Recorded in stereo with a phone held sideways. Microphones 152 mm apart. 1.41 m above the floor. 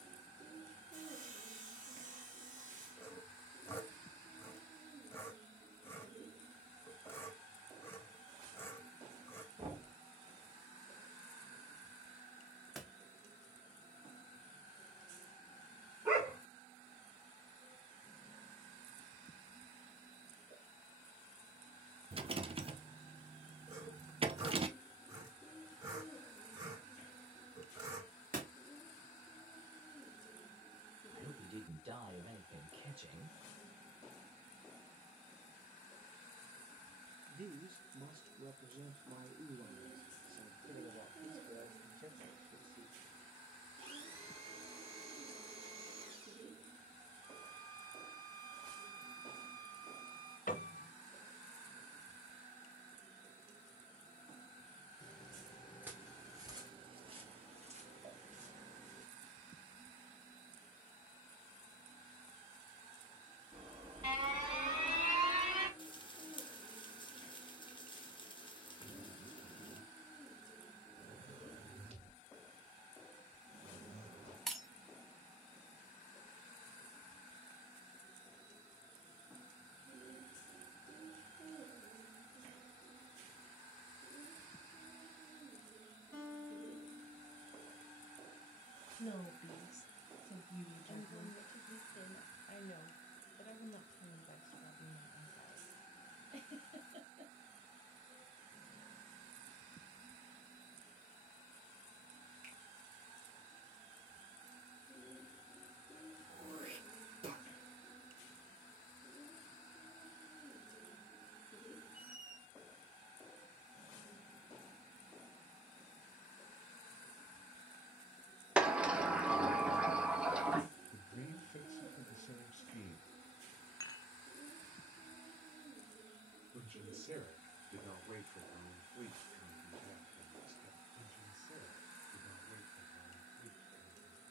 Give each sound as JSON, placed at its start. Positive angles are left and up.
{"t": 0.9, "sound": "sawing", "side_deg": -65, "distance_m": 2.5}
{"t": 3.0, "sound": "sawing", "side_deg": 15, "distance_m": 0.9}
{"t": 9.6, "sound": "knocking", "side_deg": -45, "distance_m": 2.0}
{"t": 12.8, "sound": "a door slam", "side_deg": 0, "distance_m": 1.0}
{"t": 16.1, "sound": "a dog barking", "side_deg": -15, "distance_m": 2.5}
{"t": 20.5, "sound": "a pop", "side_deg": -50, "distance_m": 2.5}
{"t": 22.1, "sound": "a rattle", "side_deg": -40, "distance_m": 0.6}
{"t": 23.7, "sound": "sawing", "side_deg": -25, "distance_m": 3.0}
{"t": 28.3, "sound": "a door slam", "side_deg": -75, "distance_m": 2.0}
{"t": 31.1, "sound": "a man speaking", "side_deg": -40, "distance_m": 1.5}
{"t": 37.3, "sound": "a man speaking", "side_deg": -85, "distance_m": 1.6}
{"t": 40.7, "sound": "a man speaking", "side_deg": -75, "distance_m": 1.5}
{"t": 43.8, "sound": "a blender", "side_deg": -40, "distance_m": 2.5}
{"t": 47.2, "sound": "a violin", "side_deg": -85, "distance_m": 3.0}
{"t": 50.5, "sound": "a piano", "side_deg": 70, "distance_m": 0.6}
{"t": 55.0, "sound": "footsteps", "side_deg": 10, "distance_m": 1.4}
{"t": 58.0, "sound": "a pop", "side_deg": -60, "distance_m": 2.5}
{"t": 63.5, "sound": "an alarm", "side_deg": -35, "distance_m": 2.5}
{"t": 65.8, "sound": "frying", "side_deg": 35, "distance_m": 0.7}
{"t": 68.8, "sound": "a zipper", "side_deg": -45, "distance_m": 2.0}
{"t": 74.5, "sound": "breaking glass", "side_deg": 5, "distance_m": 0.9}
{"t": 86.1, "sound": "a guitar", "side_deg": -20, "distance_m": 2.0}
{"t": 89.0, "sound": "a woman speaking", "side_deg": 45, "distance_m": 1.3}
{"t": 90.9, "sound": "a woman speaking", "side_deg": 60, "distance_m": 0.6}
{"t": 96.3, "sound": "a giggle", "side_deg": -40, "distance_m": 2.5}
{"t": 102.4, "sound": "a finger snap", "side_deg": -85, "distance_m": 1.4}
{"t": 106.3, "sound": "throat clearing", "side_deg": -40, "distance_m": 2.0}
{"t": 111.9, "sound": "a squeak", "side_deg": -75, "distance_m": 2.0}
{"t": 118.6, "sound": "a sliding door", "side_deg": -10, "distance_m": 0.6}
{"t": 120.9, "sound": "a man speaking", "side_deg": 55, "distance_m": 0.7}
{"t": 123.8, "sound": "dishes clattering", "side_deg": 25, "distance_m": 0.5}
{"t": 126.5, "sound": "a man speaking", "side_deg": -40, "distance_m": 2.0}
{"t": 130.9, "sound": "a man speaking", "side_deg": -65, "distance_m": 2.5}